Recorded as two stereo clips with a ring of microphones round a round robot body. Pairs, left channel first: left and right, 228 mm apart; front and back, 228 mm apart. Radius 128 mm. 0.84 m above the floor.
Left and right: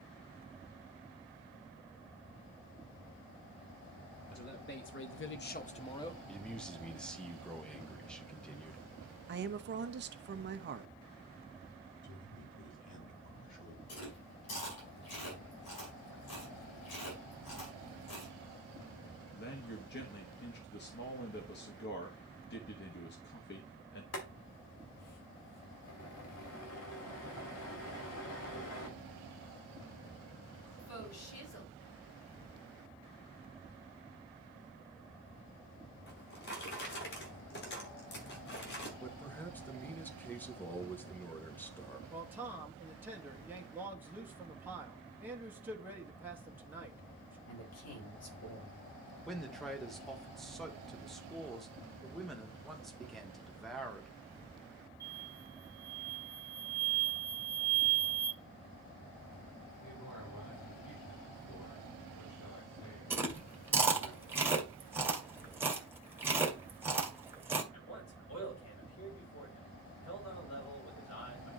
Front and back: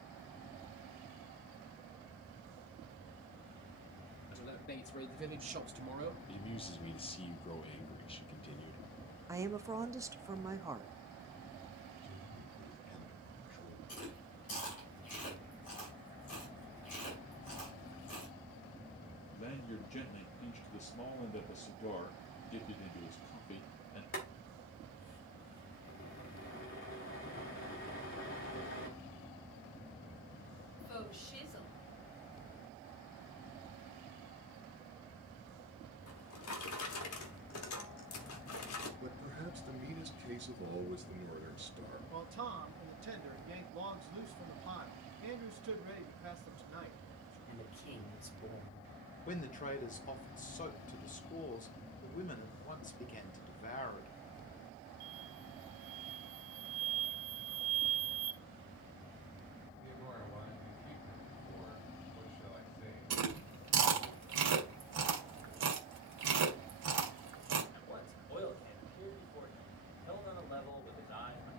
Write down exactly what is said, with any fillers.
I don't know, Bates, raid the village shops tomorrow. It amuses me to see you grow angry, she continued. I am a Frondist from my heart. Lanyard gently pinched the small end of a cigar, dipped it into his coffee, and... Faux shizzle. But perhaps the meanest case of all was the Northern Star. While Tom, in the tender, yanked logs loose from the pile, Andrew stood ready to pass them tonight. And the king was born. When the traders offered soap to the squaws, the women at once began to devour it. At once, Oil Can appeared before him, held on a level with his eye on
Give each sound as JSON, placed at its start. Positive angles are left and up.
{"t": 4.3, "sound": "a man speaking", "azimuth_deg": 35, "distance_m": 1.6}
{"t": 6.3, "sound": "a man speaking", "azimuth_deg": 10, "distance_m": 1.0}
{"t": 9.3, "sound": "a woman speaking", "azimuth_deg": -105, "distance_m": 0.9}
{"t": 12.0, "sound": "a man speaking", "azimuth_deg": 85, "distance_m": 4.0}
{"t": 13.9, "sound": "chewing", "azimuth_deg": 60, "distance_m": 5.5}
{"t": 19.3, "sound": "a man speaking", "azimuth_deg": 55, "distance_m": 1.1}
{"t": 24.1, "sound": "boiling", "azimuth_deg": 55, "distance_m": 1.7}
{"t": 30.8, "sound": "a woman speaking", "azimuth_deg": 60, "distance_m": 5.5}
{"t": 36.1, "sound": "a drawer", "azimuth_deg": 40, "distance_m": 1.1}
{"t": 39.0, "sound": "a man speaking", "azimuth_deg": 170, "distance_m": 1.4}
{"t": 42.1, "sound": "a man speaking", "azimuth_deg": -170, "distance_m": 1.3}
{"t": 47.5, "sound": "a man speaking", "azimuth_deg": 65, "distance_m": 2.5}
{"t": 49.3, "sound": "a man speaking", "azimuth_deg": 0, "distance_m": 1.1}
{"t": 55.0, "sound": "an explosion", "azimuth_deg": 165, "distance_m": 2.0}
{"t": 59.8, "sound": "a man speaking", "azimuth_deg": 80, "distance_m": 4.0}
{"t": 63.1, "sound": "chewing", "azimuth_deg": -170, "distance_m": 1.7}
{"t": 67.7, "sound": "a man speaking", "azimuth_deg": 60, "distance_m": 4.5}